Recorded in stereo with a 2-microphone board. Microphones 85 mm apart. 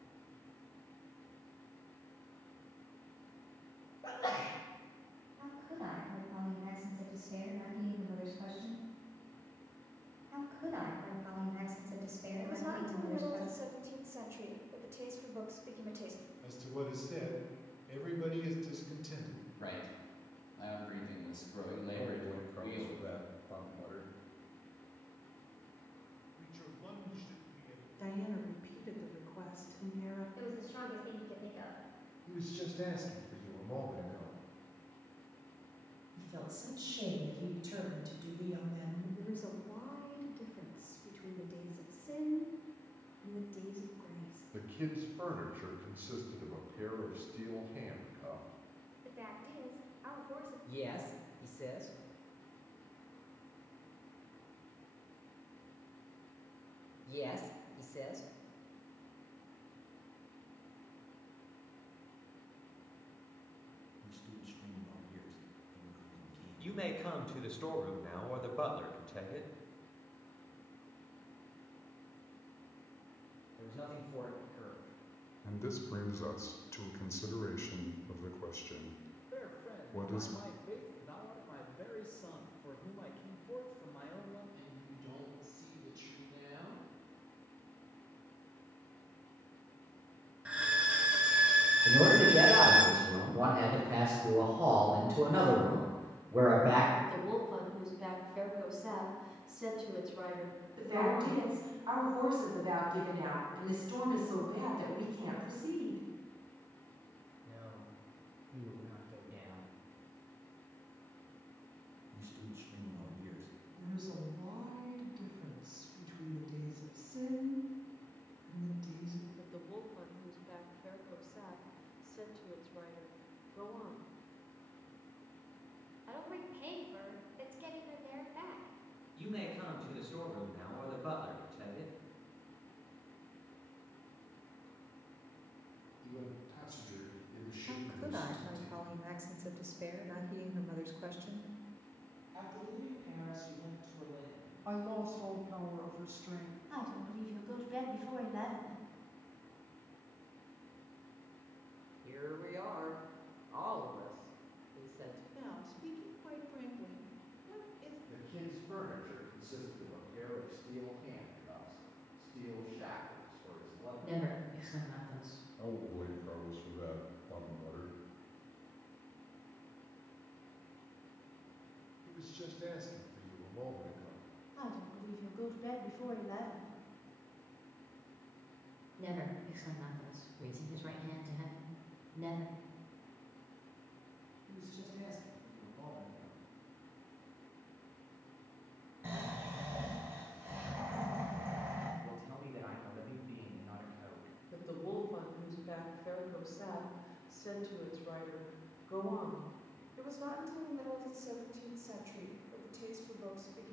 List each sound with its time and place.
4.0 s a sneeze: 50° left (ahead or behind), 1.4 m
5.4 s a woman speaking: 50° right (ahead or behind), 2.5 m
10.3 s a woman speaking: 30° right (ahead or behind), 2 m
12.4 s a woman speaking: 30° right (ahead or behind), 1.2 m
16.4 s a man speaking: 5° right (ahead or behind), 1.8 m
19.6 s a man speaking: 60° left (ahead or behind), 2 m
21.9 s a man speaking: 30° left (ahead or behind), 1.5 m
26.4 s a man speaking: 10° left (ahead or behind), 1.7 m
28.0 s a woman speaking: 25° left (ahead or behind), 1.1 m
30.4 s a woman speaking: 40° left (ahead or behind), 1.5 m
32.3 s a man speaking: 15° left (ahead or behind), 1.4 m
36.2 s a woman speaking: 50° right (ahead or behind), 2 m
39.2 s a woman speaking: 20° left (ahead or behind), 1.3 m
44.5 s a man speaking: 25° right (ahead or behind), 1.5 m
49.0 s a woman speaking: 25° right (ahead or behind), 1.2 m
50.7 s a man speaking: 30° left (ahead or behind), 0.8 m
57.1 s a man speaking: 35° left (ahead or behind), 1.0 m
64.0 s a man speaking: centre (ahead or behind), 1.3 m
66.6 s a man speaking: 10° left (ahead or behind), 1.0 m
73.6 s a man speaking: 25° left (ahead or behind), 1.3 m
75.4 s a man speaking: 35° left (ahead or behind), 0.9 m
79.3 s a man speaking: 20° left (ahead or behind), 0.9 m
84.5 s a woman speaking: 50° right (ahead or behind), 1.5 m
90.5 s a violin: 15° right (ahead or behind), 0.9 m
91.8 s a man speaking: 35° right (ahead or behind), 1.7 m
97.0 s a woman speaking: 10° right (ahead or behind), 2.5 m
100.8 s a woman speaking: 70° right (ahead or behind), 2.5 m
107.5 s a man speaking: 20° right (ahead or behind), 1.1 m
112.1 s a man speaking: 35° right (ahead or behind), 1.9 m
113.8 s a woman speaking: 60° right (ahead or behind), 2.5 m
119.4 s a woman speaking: 5° left (ahead or behind), 0.9 m
126.1 s a woman speaking: 25° right (ahead or behind), 1.0 m
129.2 s a man speaking: 10° right (ahead or behind), 3.5 m
136.0 s a man speaking: 65° left (ahead or behind), 3.5 m
137.7 s a woman speaking: 30° right (ahead or behind), 0.9 m
142.3 s a woman speaking: 55° right (ahead or behind), 2.5 m
144.7 s a woman speaking: 30° right (ahead or behind), 1.4 m
146.7 s a woman speaking: 10° right (ahead or behind), 1.9 m
152.0 s a woman speaking: 35° right (ahead or behind), 1.0 m
155.3 s a woman speaking: centre (ahead or behind), 1.3 m
158.1 s a man speaking: 20° right (ahead or behind), 4 m
164.0 s a woman speaking: 15° right (ahead or behind), 1.3 m
165.6 s a man speaking: 40° left (ahead or behind), 1.2 m
172.1 s a man speaking: 10° right (ahead or behind), 1.1 m
174.6 s a woman speaking: 40° left (ahead or behind), 1.1 m
179.0 s a woman speaking: 25° right (ahead or behind), 1.3 m
184.5 s a man speaking: 40° right (ahead or behind), 4 m
189.0 s snoring: 25° right (ahead or behind), 2 m
192.0 s a man speaking: 30° right (ahead or behind), 1.8 m
194.5 s a woman speaking: 45° left (ahead or behind), 1.5 m
200.0 s a woman speaking: 35° right (ahead or behind), 1.2 m